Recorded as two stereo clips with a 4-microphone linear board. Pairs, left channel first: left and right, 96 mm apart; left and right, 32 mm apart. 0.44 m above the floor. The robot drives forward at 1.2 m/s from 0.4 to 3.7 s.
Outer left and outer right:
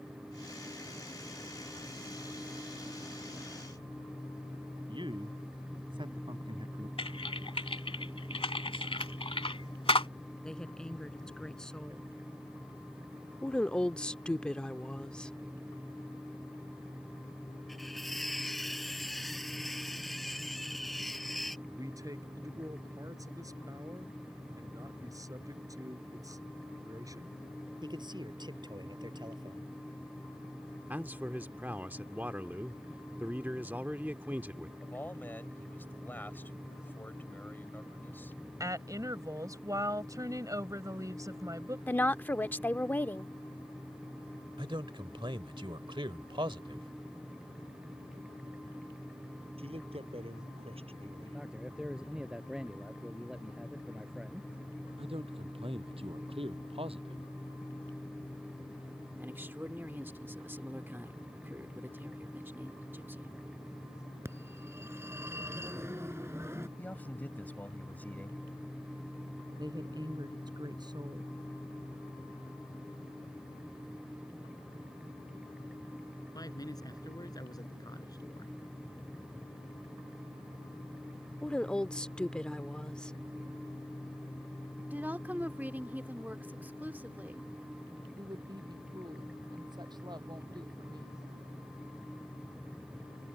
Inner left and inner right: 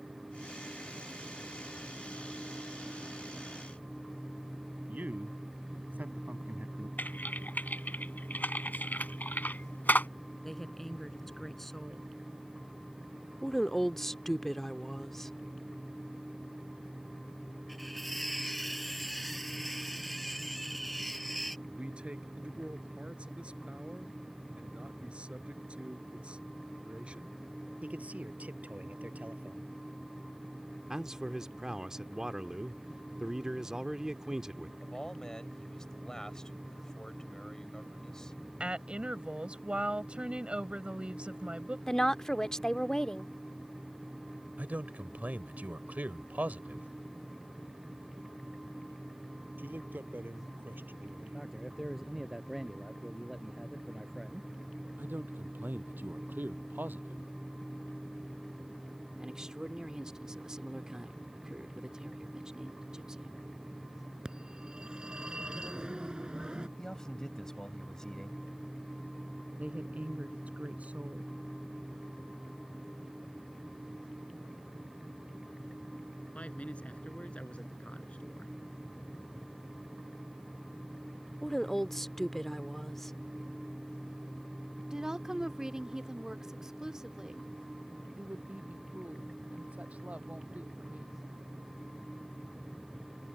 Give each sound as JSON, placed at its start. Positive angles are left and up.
{"t": 4.9, "sound": "a man speaking", "side_deg": -60}
{"t": 7.0, "sound": "typing on a keyboard", "side_deg": 70}
{"t": 10.4, "sound": "a woman speaking", "side_deg": 5}
{"t": 13.4, "sound": "a woman speaking", "side_deg": 10}
{"t": 17.7, "sound": "cutlery clinking", "side_deg": 0}
{"t": 21.7, "sound": "a man speaking", "side_deg": -35}
{"t": 27.8, "sound": "a man speaking", "side_deg": -50}
{"t": 30.9, "sound": "a man speaking", "side_deg": -20}
{"t": 34.8, "sound": "a man speaking", "side_deg": 20}
{"t": 38.6, "sound": "a woman speaking", "side_deg": -40}
{"t": 41.9, "sound": "a woman speaking", "side_deg": 20}
{"t": 44.6, "sound": "a man speaking", "side_deg": -60}
{"t": 49.6, "sound": "a man speaking", "side_deg": -85}
{"t": 51.3, "sound": "a man speaking", "side_deg": -5}
{"t": 55.0, "sound": "a man speaking", "side_deg": -75}
{"t": 59.2, "sound": "a man speaking", "side_deg": -20}
{"t": 64.2, "sound": "a phone ringing", "side_deg": -30}
{"t": 66.8, "sound": "a man speaking", "side_deg": 15}
{"t": 69.6, "sound": "a woman speaking", "side_deg": -50}
{"t": 76.3, "sound": "a man speaking", "side_deg": 40}
{"t": 81.4, "sound": "a woman speaking", "side_deg": 10}
{"t": 84.9, "sound": "a woman speaking", "side_deg": -20}
{"t": 88.2, "sound": "a woman speaking", "side_deg": -50}